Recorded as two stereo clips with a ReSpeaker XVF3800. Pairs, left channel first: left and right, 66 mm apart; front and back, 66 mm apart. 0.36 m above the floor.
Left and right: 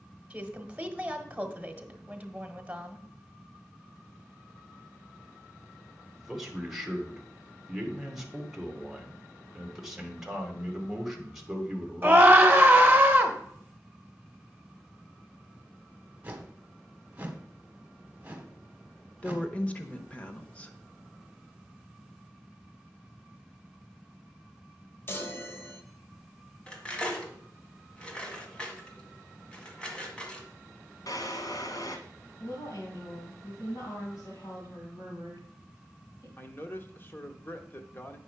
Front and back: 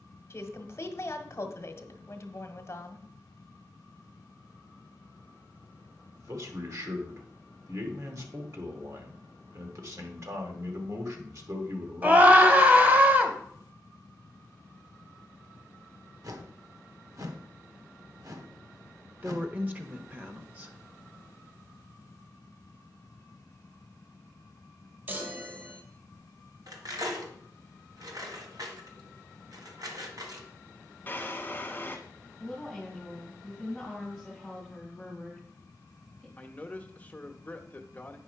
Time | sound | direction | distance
0.3 | a woman speaking | 25° right | 1.2 m
6.2 | a man speaking | 170° right | 2.0 m
12.0 | a scream | 135° right | 1.4 m
16.2 | a whoosh | 155° right | 1.1 m
19.2 | a woman speaking | 140° left | 1.0 m
25.1 | a chime | 130° left | 1.2 m
26.7 | cutlery clinking | 165° left | 1.6 m
31.1 | a drawer | 65° left | 1.4 m
32.4 | a woman speaking | 85° left | 2.5 m
36.4 | a man speaking | 55° left | 1.0 m